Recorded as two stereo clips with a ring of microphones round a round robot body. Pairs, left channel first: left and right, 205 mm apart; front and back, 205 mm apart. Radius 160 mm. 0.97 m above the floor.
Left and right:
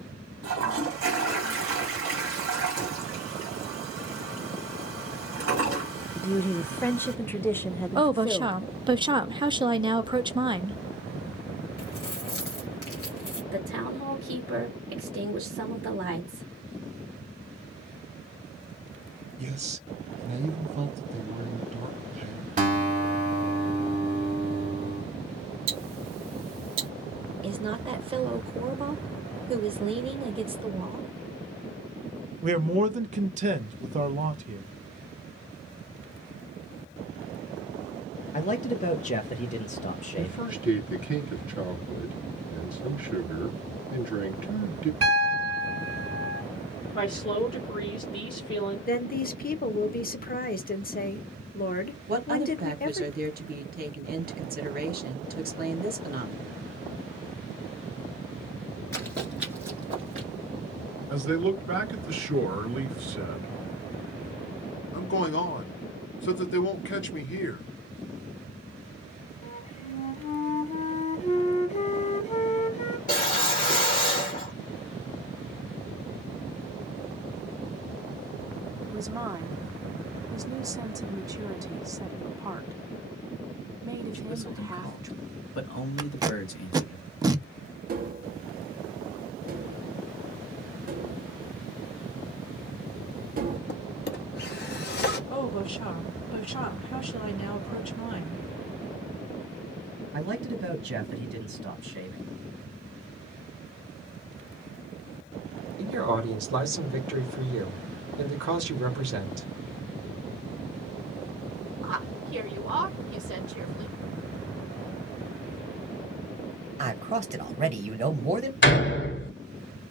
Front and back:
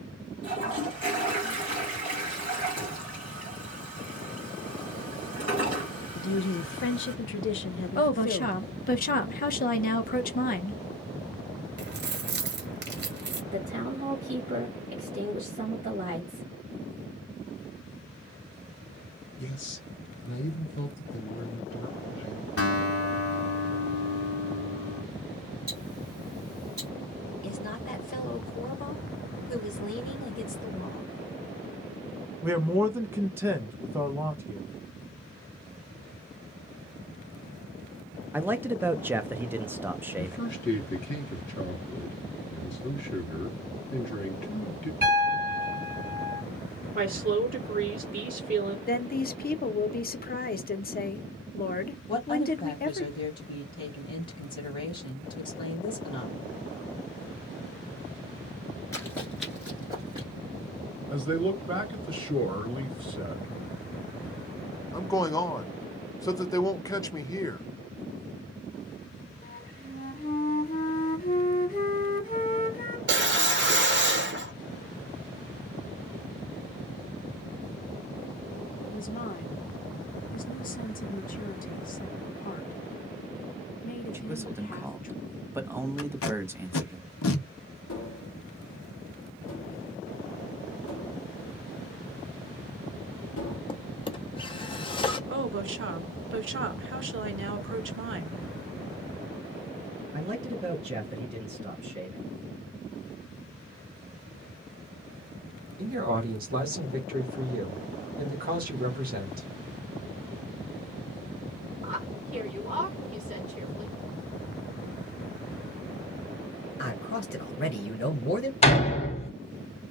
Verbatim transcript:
Duty of friendship and tradition had been Oh, Beauchamp, Beauchamp, how shall I now approach mine? The town hall keeper extinguished some of the lights. Yes, and I even felt that they were in the dark ahead. Is not that fellow Corvo, who is leaning against the wall? We are more than content with our lot here. I liked it about Jeff that he didn't stop shaving. He first ate the cake of chocolate and some sugar and drank two. By slow degrees, these feelings... Then these people will be surprised and say, Lord, what when did we ever... are there to be taken into consideration to explain this phenomenon? As they looked back at the shore, Leaf said, I'm going on, so that they won't catch me here. His mind, his new sense of maturity set him apart. Made of him a called, but only the birds answered him. Oh, Beauchamp, Beauchamp, how shall I now approach mine? I liked it about Jeff that he didn't stop shaving. In your audience lies some victory for you, and the cause you represent. Ah, here you are, you said cheerfully. I've crossed it already, you know, more than...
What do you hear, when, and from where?
0.4 s a toilet flushing: 120° right, 1.4 m
6.2 s a woman speaking: 10° left, 0.6 m
8.0 s a woman speaking: 25° right, 0.6 m
11.8 s keys jangling: 145° left, 1.0 m
13.5 s a woman speaking: 125° right, 1.0 m
19.4 s a man speaking: 35° right, 1.3 m
22.6 s a guitar: 50° right, 1.0 m
25.7 s ticking: 105° right, 0.6 m
27.4 s a woman speaking: 35° right, 1.2 m
32.4 s a man speaking: 110° right, 0.6 m
38.3 s a man speaking: 105° left, 0.5 m
40.2 s a man speaking: 20° right, 1.2 m
45.0 s a piano: 115° right, 1.2 m
47.0 s a woman speaking: 150° left, 1.0 m
48.9 s a woman speaking: 45° left, 0.8 m
52.1 s a woman speaking: 65° right, 1.3 m
58.9 s running footsteps: 40° left, 0.9 m; by 60.3 s 120° right, 1.1 m
61.1 s a man speaking: 110° right, 1.1 m
64.9 s a man speaking: 75° left, 0.9 m
69.4 s a flute: 40° left, 1.2 m
73.1 s a whoosh: 150° left, 0.9 m
78.9 s a woman speaking: 20° right, 0.8 m
84.1 s a man speaking: 100° left, 0.9 m
86.0 s tape being pulled: 15° right, 0.5 m
87.9 s tapping: 40° right, 0.7 m
93.7 s a drawer: 60° left, 0.6 m
95.3 s a woman speaking: 160° left, 1.0 m
100.1 s a man speaking: 120° right, 1.3 m
105.8 s a man speaking: 125° right, 1.0 m
111.8 s a woman speaking: 120° right, 1.1 m
116.8 s a man speaking: 35° right, 1.2 m
118.6 s a door slam: 60° left, 1.2 m